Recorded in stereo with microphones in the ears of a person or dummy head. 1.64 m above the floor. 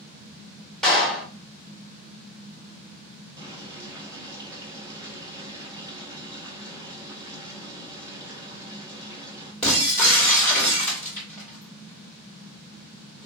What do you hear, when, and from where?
0.8 s a clap: centre (ahead or behind), 1.3 m
3.4 s boiling: 20° right (ahead or behind), 1.2 m
9.6 s breaking glass: 5° left (ahead or behind), 1.7 m